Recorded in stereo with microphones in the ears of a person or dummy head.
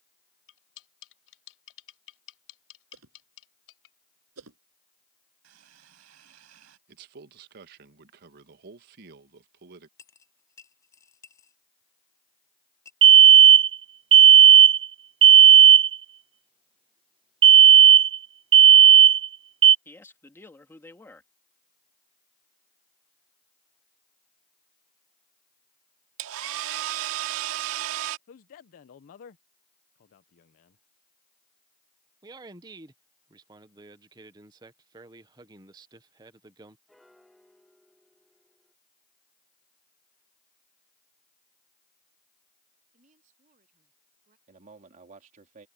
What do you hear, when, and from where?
0.5 s cutlery clinking: 70° left (ahead or behind)
2.9 s a whoosh: 85° right
5.4 s a running tap: 75° right (ahead or behind)
6.9 s a man speaking: 55° right (ahead or behind)
10.0 s a dropped coin: 15° left (ahead or behind)
13.0 s a fire alarm: 25° right (ahead or behind)
19.9 s a man speaking: 10° left (ahead or behind)
26.2 s a hair dryer: 75° right (ahead or behind)
28.3 s a man speaking: 40° left (ahead or behind)
32.2 s a man speaking: 20° right (ahead or behind)
36.9 s a piano: centre (ahead or behind)
42.9 s a woman speaking: 40° right (ahead or behind)
44.5 s a man speaking: 40° right (ahead or behind)